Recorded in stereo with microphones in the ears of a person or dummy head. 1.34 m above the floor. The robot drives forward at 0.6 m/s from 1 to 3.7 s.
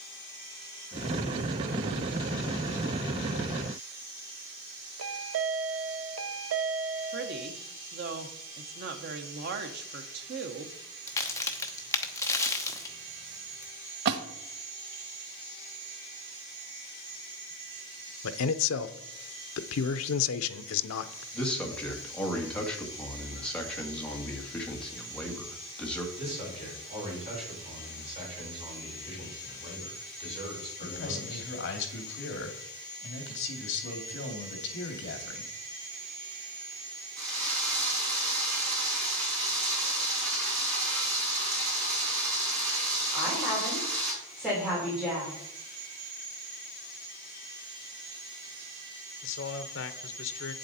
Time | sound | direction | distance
5.0 | a chime | 85° right | 0.8 m
7.1 | a woman speaking | 55° right (ahead or behind) | 1.0 m
11.1 | a crack | 15° left (ahead or behind) | 0.9 m
14.1 | a splash | 65° right (ahead or behind) | 1.3 m
18.2 | a man speaking | 75° left (ahead or behind) | 0.6 m
21.3 | a man speaking | 5° left (ahead or behind) | 1.8 m
26.1 | a man speaking | 35° right (ahead or behind) | 6 m
30.8 | a man speaking | 70° left (ahead or behind) | 2.5 m
37.2 | a drill | 35° right (ahead or behind) | 5 m
43.1 | a woman speaking | 5° right (ahead or behind) | 4 m
49.2 | a man speaking | 60° left (ahead or behind) | 0.9 m